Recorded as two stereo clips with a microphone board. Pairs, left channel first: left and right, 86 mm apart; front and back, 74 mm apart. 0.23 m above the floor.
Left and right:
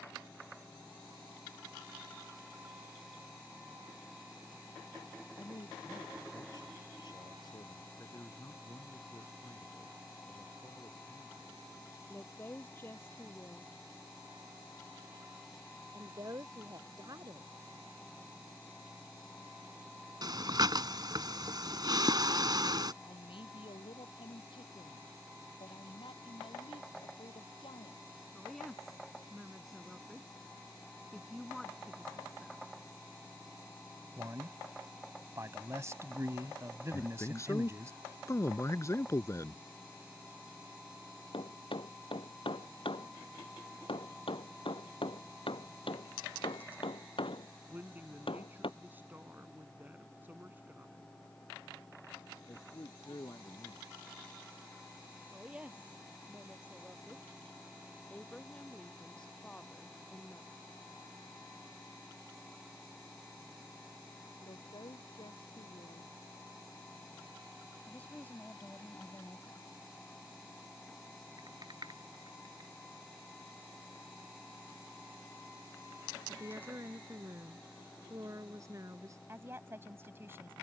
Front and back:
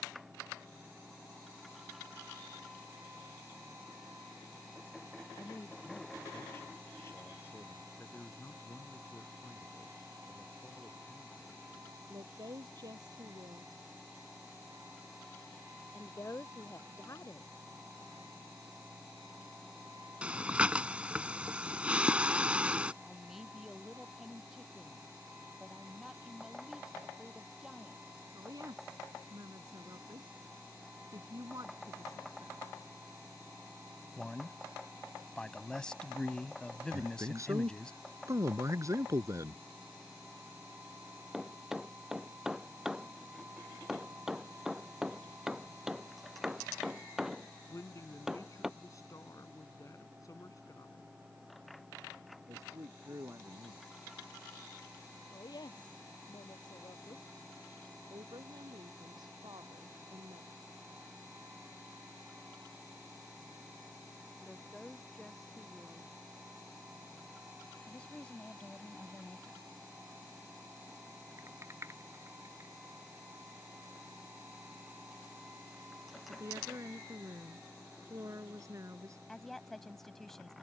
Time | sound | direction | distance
5.4 | a man speaking | 55° left | ?
8.0 | a man speaking | 45° left | ?
12.1 | a woman speaking | 155° left | ?
15.9 | a woman speaking | 50° right | ?
20.2 | breathing | 110° right | ?
23.0 | a man speaking | 95° left | ?
28.3 | a woman speaking | 175° left | ?
34.2 | a man speaking | 70° right | ?
36.9 | a man speaking | 140° left | ?
41.3 | a thud | 95° left | ?
47.7 | a man speaking | 25° right | ?
52.5 | a man speaking | 135° left | ?
55.3 | a woman speaking | 15° right | ?
58.1 | a woman speaking | 170° left | ?
64.4 | a woman speaking | 85° left | ?
67.9 | a woman speaking | 50° left | ?
71.4 | a rattle | 125° right | ?
76.3 | a woman speaking | 140° right | ?
79.3 | a woman speaking | 80° right | ?